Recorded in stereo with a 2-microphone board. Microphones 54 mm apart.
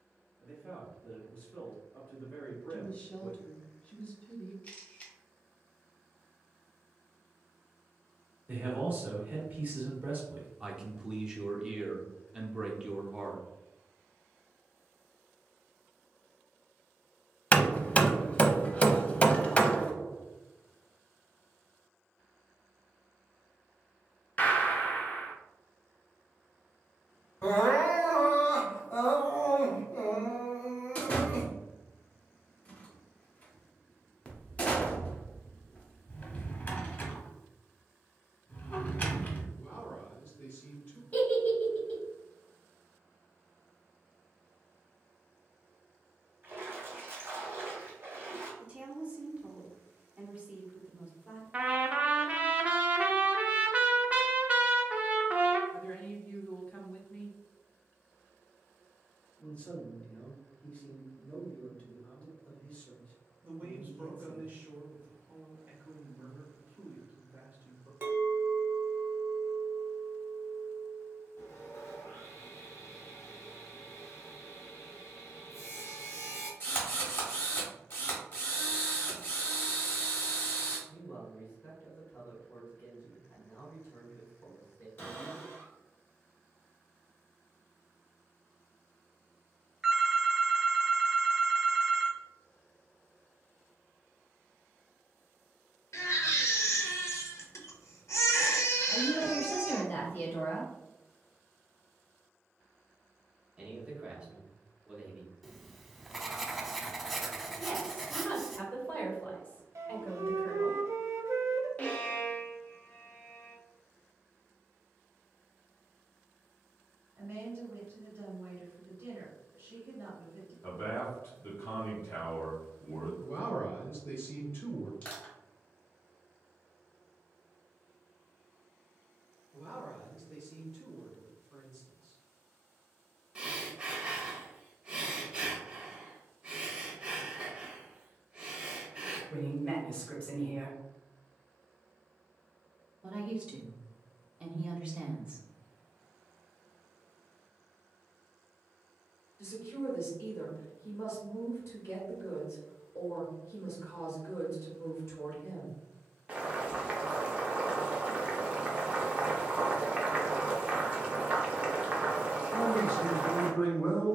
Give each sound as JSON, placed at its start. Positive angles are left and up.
{"t": 0.4, "sound": "a man speaking", "side_deg": 5, "distance_m": 1.5}
{"t": 2.7, "sound": "a woman speaking", "side_deg": 25, "distance_m": 0.8}
{"t": 4.6, "sound": "a camera shutter", "side_deg": 25, "distance_m": 0.7}
{"t": 8.5, "sound": "a man speaking", "side_deg": -30, "distance_m": 1.3}
{"t": 10.6, "sound": "a man speaking", "side_deg": -15, "distance_m": 0.7}
{"t": 17.5, "sound": "hammering", "side_deg": 25, "distance_m": 0.5}
{"t": 24.4, "sound": "a gunshot", "side_deg": 30, "distance_m": 0.6}
{"t": 27.4, "sound": "crying", "side_deg": 40, "distance_m": 1.6}
{"t": 30.9, "sound": "a door slam", "side_deg": 25, "distance_m": 0.8}
{"t": 36.1, "sound": "a drawer", "side_deg": 35, "distance_m": 0.8}
{"t": 39.5, "sound": "a man speaking", "side_deg": 35, "distance_m": 1.8}
{"t": 41.1, "sound": "a giggle", "side_deg": 35, "distance_m": 1.8}
{"t": 46.4, "sound": "a splash", "side_deg": -40, "distance_m": 1.5}
{"t": 48.6, "sound": "a woman speaking", "side_deg": -25, "distance_m": 1.1}
{"t": 51.5, "sound": "a trumpet", "side_deg": -25, "distance_m": 0.5}
{"t": 55.7, "sound": "a woman speaking", "side_deg": 25, "distance_m": 0.8}
{"t": 59.4, "sound": "a man speaking", "side_deg": 25, "distance_m": 1.3}
{"t": 63.4, "sound": "a man speaking", "side_deg": -30, "distance_m": 1.3}
{"t": 68.0, "sound": "a clink", "side_deg": -45, "distance_m": 0.6}
{"t": 71.4, "sound": "sawing", "side_deg": 60, "distance_m": 1.5}
{"t": 76.6, "sound": "a drill", "side_deg": 35, "distance_m": 1.5}
{"t": 80.9, "sound": "a man speaking", "side_deg": 45, "distance_m": 1.9}
{"t": 85.0, "sound": "a cupboard door", "side_deg": 40, "distance_m": 1.9}
{"t": 89.8, "sound": "a phone ringing", "side_deg": -10, "distance_m": 0.6}
{"t": 95.9, "sound": "a baby crying", "side_deg": 70, "distance_m": 0.7}
{"t": 98.9, "sound": "a woman speaking", "side_deg": 40, "distance_m": 1.4}
{"t": 103.6, "sound": "a man speaking", "side_deg": -15, "distance_m": 1.2}
{"t": 105.4, "sound": "writing", "side_deg": 0, "distance_m": 0.5}
{"t": 107.6, "sound": "a woman speaking", "side_deg": 30, "distance_m": 1.3}
{"t": 109.8, "sound": "a flute", "side_deg": -65, "distance_m": 0.5}
{"t": 111.8, "sound": "a violin", "side_deg": 30, "distance_m": 0.8}
{"t": 117.2, "sound": "a woman speaking", "side_deg": -35, "distance_m": 1.4}
{"t": 120.6, "sound": "a man speaking", "side_deg": 50, "distance_m": 1.8}
{"t": 123.2, "sound": "a man speaking", "side_deg": 45, "distance_m": 1.8}
{"t": 125.0, "sound": "crushing", "side_deg": 30, "distance_m": 1.3}
{"t": 129.5, "sound": "a man speaking", "side_deg": 0, "distance_m": 0.9}
{"t": 133.3, "sound": "breathing", "side_deg": -20, "distance_m": 0.9}
{"t": 139.3, "sound": "a man speaking", "side_deg": 20, "distance_m": 1.7}
{"t": 143.0, "sound": "a woman speaking", "side_deg": -20, "distance_m": 0.9}
{"t": 149.4, "sound": "a woman speaking", "side_deg": 55, "distance_m": 1.8}
{"t": 156.3, "sound": "boiling", "side_deg": -20, "distance_m": 0.8}
{"t": 162.5, "sound": "a man speaking", "side_deg": 30, "distance_m": 1.6}